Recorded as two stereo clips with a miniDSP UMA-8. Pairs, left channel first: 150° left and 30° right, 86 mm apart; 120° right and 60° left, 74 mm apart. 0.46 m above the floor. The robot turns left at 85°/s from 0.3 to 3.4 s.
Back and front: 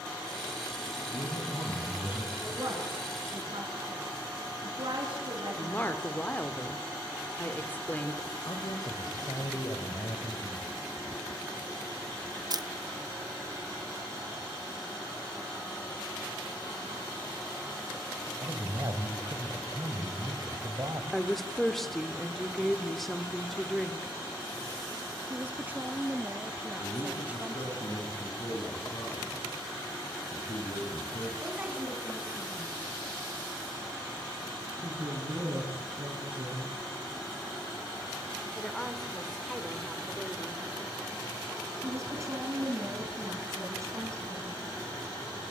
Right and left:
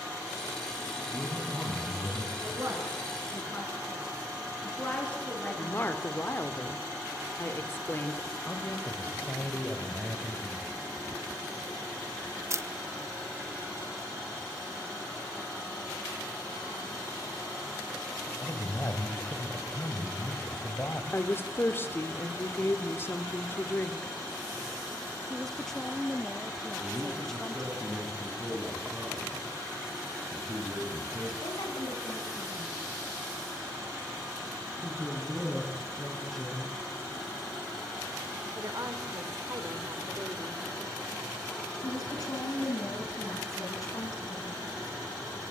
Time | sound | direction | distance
1.1 | a man speaking | 10° right | 5 m
2.4 | a woman speaking | 30° left | 7.5 m
5.6 | a woman speaking | 155° right | 1.6 m
8.4 | a man speaking | 175° left | 2.5 m
12.5 | a camera shutter | 10° left | 0.6 m
18.4 | a man speaking | 65° right | 3 m
21.1 | a woman speaking | 125° right | 1.3 m
25.3 | a woman speaking | 45° right | 0.7 m
26.8 | a man speaking | 125° left | 4 m
31.4 | a woman speaking | 100° right | 4 m
34.8 | a woman speaking | 40° right | 7.5 m
38.5 | a woman speaking | 65° left | 1.8 m
41.8 | a woman speaking | 80° right | 4 m